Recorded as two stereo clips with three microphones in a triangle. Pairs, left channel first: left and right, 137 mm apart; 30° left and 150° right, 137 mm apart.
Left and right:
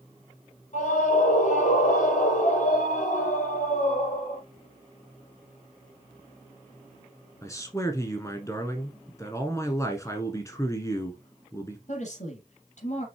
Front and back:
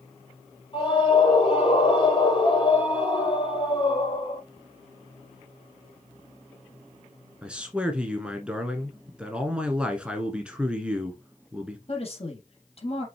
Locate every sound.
0.7 s a scream: 80° left, 4 m
7.4 s a man speaking: 135° left, 1.2 m
11.9 s a woman speaking: 70° left, 4 m